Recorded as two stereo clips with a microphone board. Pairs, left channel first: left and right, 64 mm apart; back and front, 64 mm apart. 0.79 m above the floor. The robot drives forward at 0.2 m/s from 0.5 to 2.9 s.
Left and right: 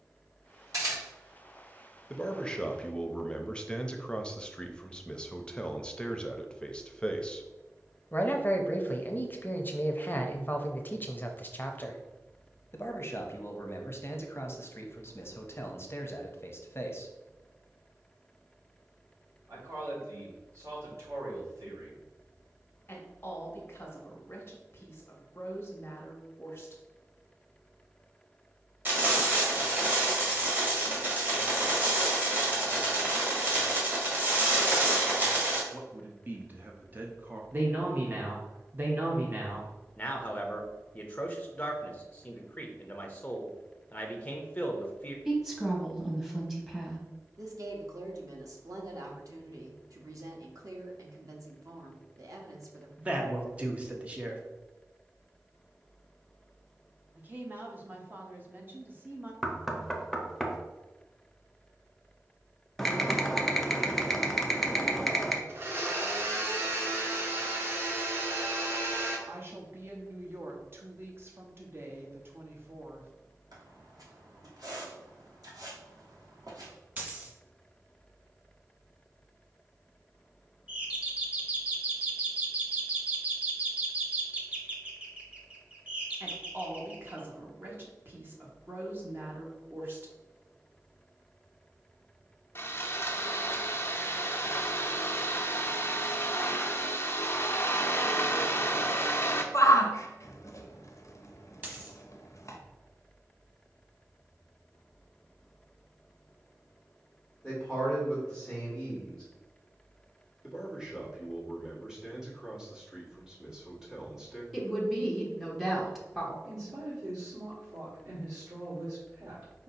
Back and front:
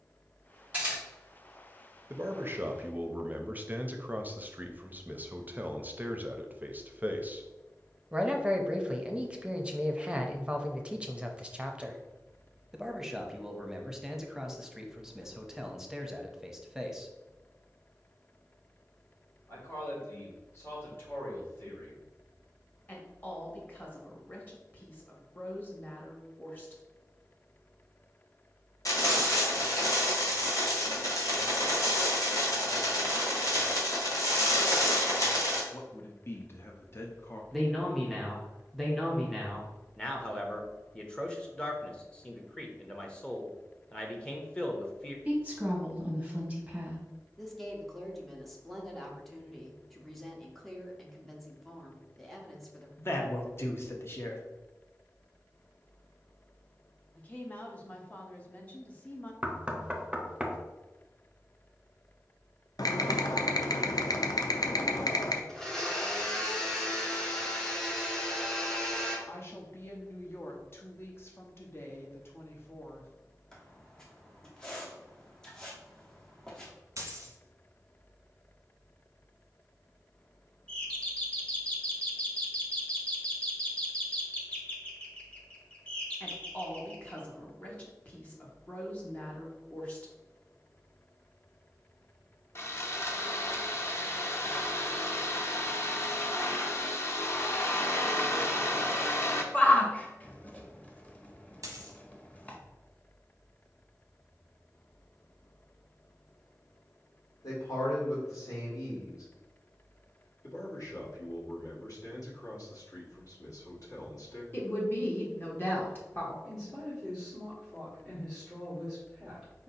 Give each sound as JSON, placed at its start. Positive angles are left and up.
{"t": 0.7, "sound": "a camera shutter", "azimuth_deg": -65, "distance_m": 2.0}
{"t": 2.1, "sound": "a man speaking", "azimuth_deg": 20, "distance_m": 0.6}
{"t": 8.1, "sound": "a man speaking", "azimuth_deg": 60, "distance_m": 0.5}
{"t": 12.7, "sound": "a man speaking", "azimuth_deg": 80, "distance_m": 0.6}
{"t": 19.5, "sound": "a man speaking", "azimuth_deg": -130, "distance_m": 2.5}
{"t": 22.9, "sound": "a woman speaking", "azimuth_deg": 130, "distance_m": 1.2}
{"t": 28.9, "sound": "frying", "azimuth_deg": -150, "distance_m": 1.8}
{"t": 35.7, "sound": "a man speaking", "azimuth_deg": -140, "distance_m": 0.6}
{"t": 37.5, "sound": "a man speaking", "azimuth_deg": -90, "distance_m": 0.7}
{"t": 40.0, "sound": "a man speaking", "azimuth_deg": 125, "distance_m": 0.6}
{"t": 45.2, "sound": "a woman speaking", "azimuth_deg": -15, "distance_m": 1.0}
{"t": 47.4, "sound": "a woman speaking", "azimuth_deg": -90, "distance_m": 1.0}
{"t": 53.0, "sound": "a man speaking", "azimuth_deg": -155, "distance_m": 0.8}
{"t": 57.1, "sound": "a woman speaking", "azimuth_deg": -130, "distance_m": 0.9}
{"t": 59.4, "sound": "knocking", "azimuth_deg": 0, "distance_m": 0.6}
{"t": 62.8, "sound": "typing on a keyboard", "azimuth_deg": 175, "distance_m": 0.5}
{"t": 65.5, "sound": "a blender", "azimuth_deg": -100, "distance_m": 1.0}
{"t": 69.3, "sound": "a woman speaking", "azimuth_deg": -135, "distance_m": 0.7}
{"t": 73.5, "sound": "a squeak", "azimuth_deg": -100, "distance_m": 1.1}
{"t": 77.0, "sound": "a dropped coin", "azimuth_deg": -35, "distance_m": 1.1}
{"t": 80.7, "sound": "a doorbell", "azimuth_deg": -135, "distance_m": 0.8}
{"t": 86.2, "sound": "a woman speaking", "azimuth_deg": -125, "distance_m": 1.2}
{"t": 92.5, "sound": "sawing", "azimuth_deg": 140, "distance_m": 0.5}
{"t": 99.5, "sound": "a shout", "azimuth_deg": 120, "distance_m": 0.8}
{"t": 101.6, "sound": "a dropped coin", "azimuth_deg": -30, "distance_m": 0.8}
{"t": 107.4, "sound": "a man speaking", "azimuth_deg": 180, "distance_m": 1.7}
{"t": 110.4, "sound": "a man speaking", "azimuth_deg": -170, "distance_m": 1.6}
{"t": 114.5, "sound": "a woman speaking", "azimuth_deg": 180, "distance_m": 1.1}
{"t": 116.5, "sound": "a woman speaking", "azimuth_deg": -90, "distance_m": 1.7}